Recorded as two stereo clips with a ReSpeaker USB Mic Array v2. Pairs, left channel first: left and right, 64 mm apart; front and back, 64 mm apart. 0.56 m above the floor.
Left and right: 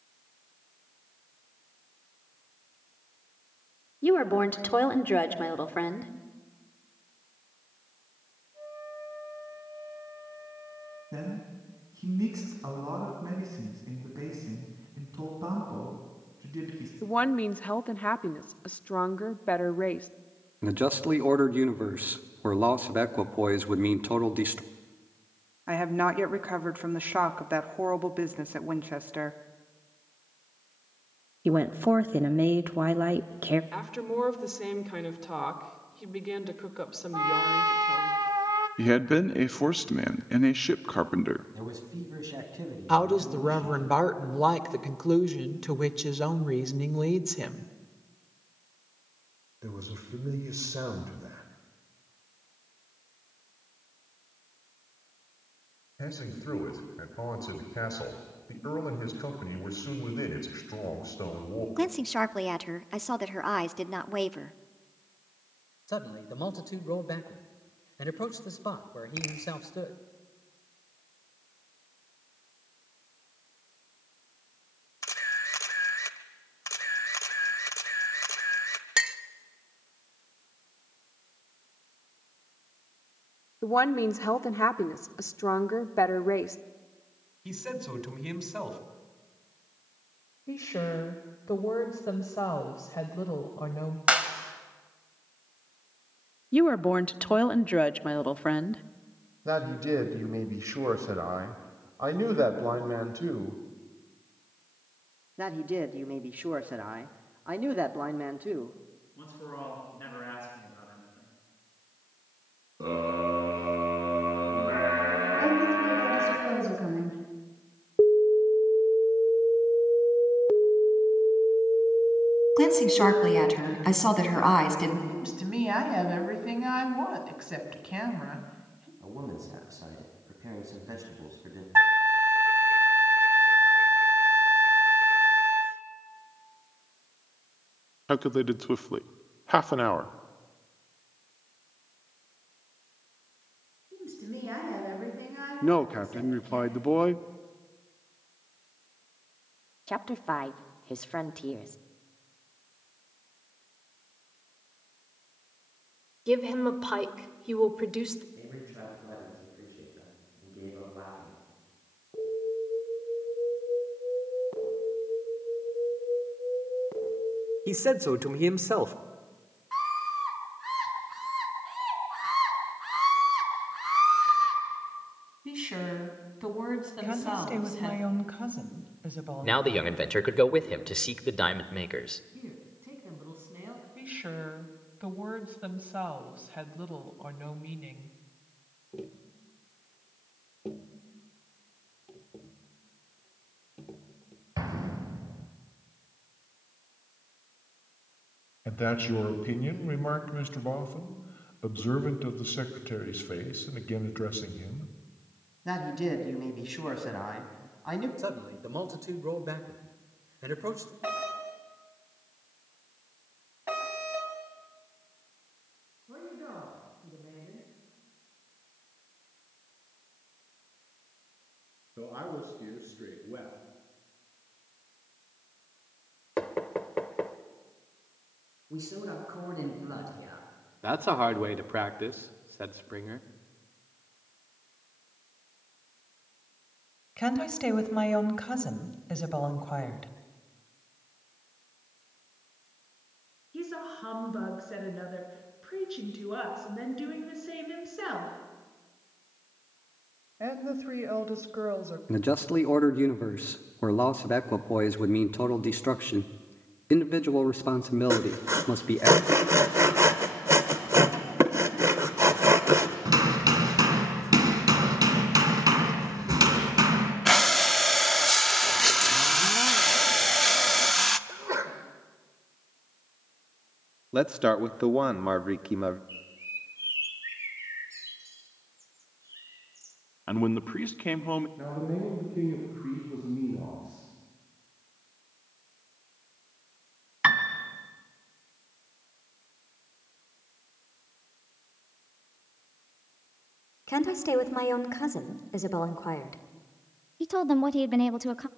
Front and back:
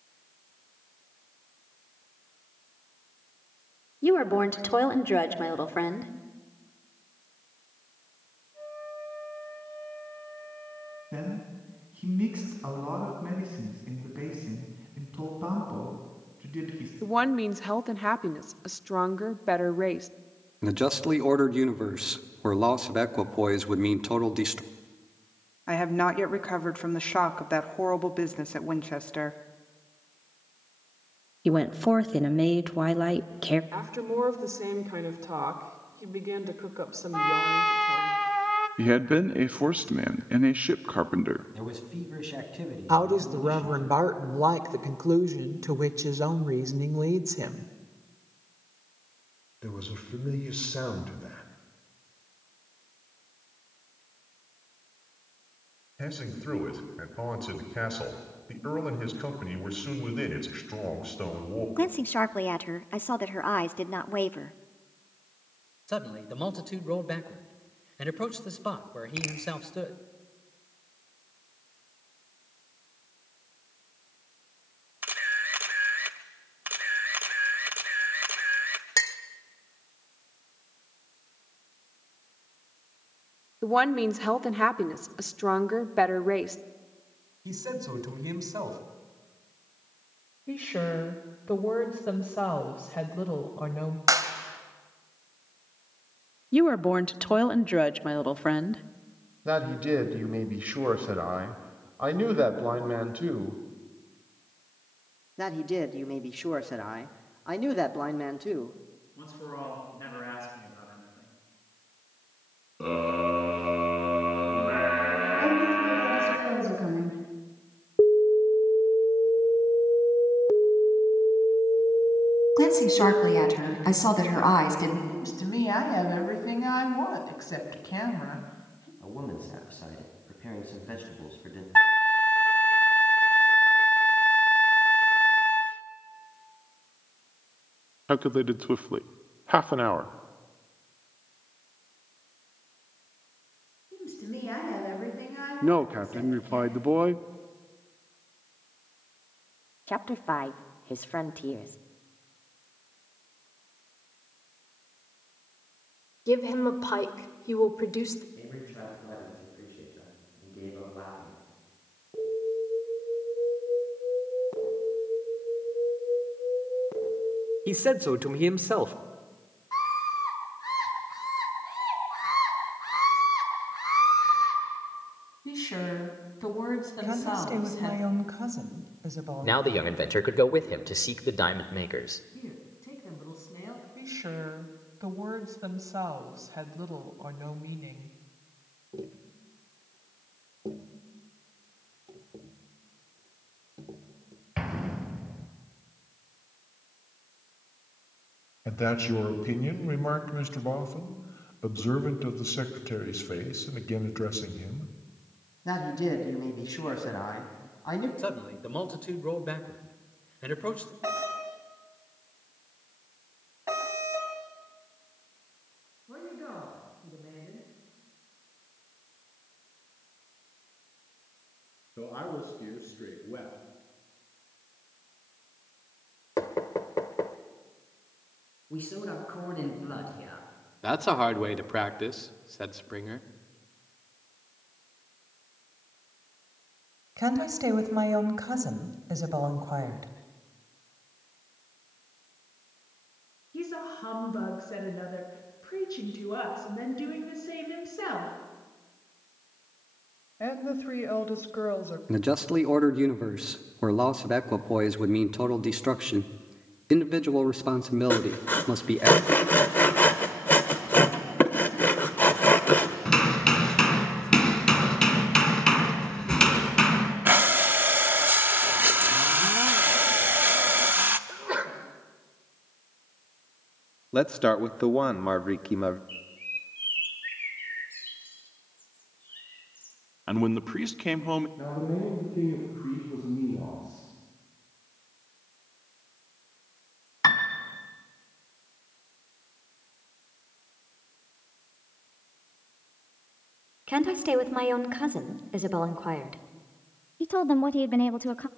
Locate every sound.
4.0 s a woman speaking: 40° left, 1.5 m
8.5 s a flute: 60° right, 9 m
11.1 s a man speaking: 110° right, 6 m
17.0 s a woman speaking: 95° left, 0.7 m
20.6 s a man speaking: 110° right, 1.2 m
25.7 s a woman speaking: 60° right, 1.1 m
31.4 s a woman speaking: 95° right, 0.7 m
33.7 s a woman speaking: 175° right, 2 m
37.1 s a trumpet: 90° right, 1.3 m
38.8 s a man speaking: straight behind, 0.6 m
41.5 s a man speaking: 100° right, 4.5 m
42.9 s a woman speaking: 175° right, 1.6 m
49.6 s a man speaking: 70° right, 2.5 m
56.0 s a man speaking: 75° left, 3.5 m
61.8 s a woman speaking: straight ahead, 0.7 m
65.9 s a man speaking: 80° left, 1.8 m
69.2 s a finger snap: 105° right, 4 m
75.0 s a camera shutter: 120° left, 1.2 m
79.0 s a clink: 15° right, 1.0 m
83.6 s a woman speaking: 90° left, 1.0 m
87.5 s a man speaking: 170° right, 3.5 m
90.5 s a woman speaking: 60° left, 2 m
94.1 s a clap: 160° right, 2 m
96.5 s a woman speaking: 50° left, 0.7 m
99.5 s a man speaking: 115° right, 2.5 m
105.4 s a man speaking: 95° right, 1.1 m
109.2 s a man speaking: 35° left, 9 m
112.8 s a scream: 90° right, 6.5 m
115.4 s a woman speaking: 135° right, 6.5 m
118.0 s an alarm: 20° left, 1.0 m
122.6 s a woman speaking: 5° left, 4 m
125.1 s a woman speaking: 15° right, 5 m
129.0 s a man speaking: 65° right, 4 m
131.8 s a flute: 60° right, 0.7 m
138.1 s a man speaking: straight behind, 0.6 m
143.9 s a woman speaking: 45° right, 9.5 m
145.6 s a man speaking: 155° left, 0.7 m
149.9 s a woman speaking: 25° left, 1.0 m
156.3 s a woman speaking: 10° right, 2 m
158.3 s a man speaking: 45° right, 9.5 m
162.1 s an alarm: 30° left, 7 m
167.7 s a man speaking: 125° right, 1.3 m
169.7 s a scream: straight ahead, 7 m
175.4 s a woman speaking: 15° right, 5.5 m
177.0 s a woman speaking: 155° right, 3 m
179.4 s a man speaking: 10° left, 1.4 m
182.3 s a man speaking: 35° right, 6.5 m
183.9 s a woman speaking: 155° right, 3 m
188.9 s tapping: straight behind, 3 m
194.6 s an explosion: 100° right, 2.5 m
198.7 s a man speaking: 35° left, 3 m
205.7 s a man speaking: 5° right, 4.5 m
208.2 s a man speaking: 65° right, 2 m
211.0 s a doorbell: 140° right, 5.5 m
216.1 s a man speaking: 75° right, 8 m
222.0 s a man speaking: 45° right, 6.5 m
226.4 s knocking: 15° left, 1.4 m
228.7 s a man speaking: 65° right, 7.5 m
230.8 s a man speaking: 90° right, 1.3 m
237.2 s a woman speaking: 170° left, 2.5 m
243.5 s a woman speaking: 5° right, 7 m
250.4 s a woman speaking: 50° right, 2 m
252.1 s a man speaking: 110° left, 0.9 m
258.1 s sawing: 55° right, 1.5 m
263.1 s hammering: 80° right, 3 m
267.2 s breathing: 175° left, 0.9 m
271.3 s a sneeze: 115° right, 2 m
274.1 s a man speaking: 55° right, 0.6 m
276.1 s a bird: 55° right, 3 m
280.3 s a man speaking: 100° left, 1.0 m
281.6 s a man speaking: 15° right, 7.5 m
287.2 s a piano: 20° right, 3 m
293.9 s a woman speaking: 115° left, 1.7 m
297.2 s a woman speaking: 5° right, 0.6 m